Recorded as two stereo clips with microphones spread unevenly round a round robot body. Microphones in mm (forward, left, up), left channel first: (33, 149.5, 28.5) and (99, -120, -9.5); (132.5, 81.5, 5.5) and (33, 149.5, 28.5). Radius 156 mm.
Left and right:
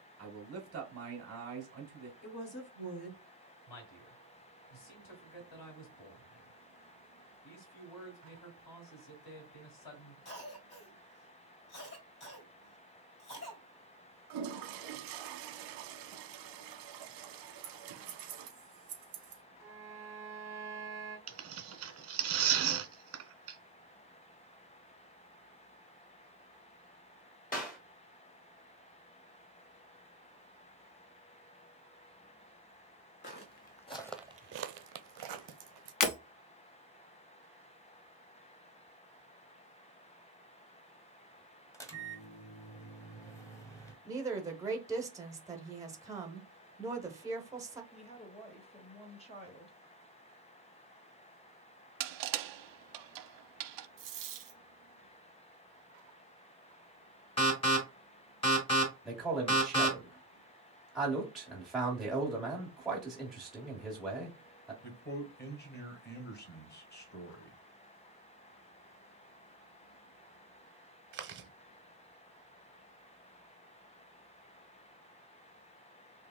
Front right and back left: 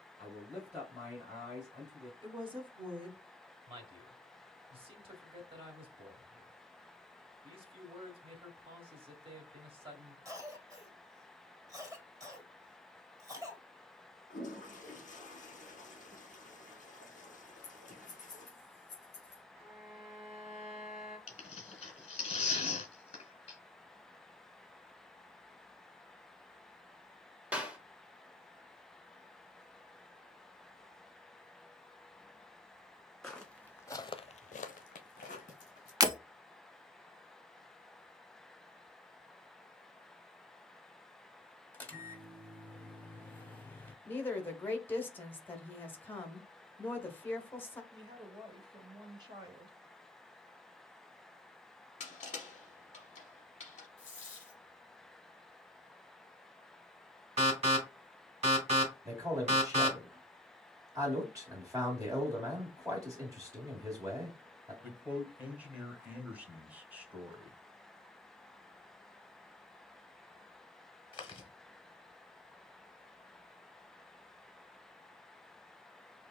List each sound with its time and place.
0.2 s a man speaking: 120° right, 2.5 m
2.2 s a woman speaking: 105° left, 1.6 m
3.7 s a man speaking: 100° left, 2 m
10.2 s a cough: 80° left, 2.5 m
14.3 s a toilet flushing: 100° right, 0.5 m
17.6 s scissors: 100° right, 2.5 m
19.6 s a violin: 100° right, 2.5 m
21.3 s tearing paper: 65° right, 1.1 m
27.5 s a clap: 55° left, 1.2 m
33.2 s footsteps: 55° left, 1.6 m; by 35.9 s 90° right, 1.8 m
36.0 s breaking glass: 85° left, 0.9 m
41.7 s a microwave: 20° left, 0.9 m
44.0 s a woman speaking: 30° right, 0.9 m
47.9 s a woman speaking: 160° left, 0.8 m
52.0 s crushing: 95° right, 0.6 m
54.0 s a dropped coin: 95° right, 2.5 m
57.4 s an alarm: straight behind, 1.4 m
59.0 s a man speaking: 150° right, 1.3 m
64.8 s a man speaking: 60° left, 1.5 m
71.1 s chewing: 55° right, 0.9 m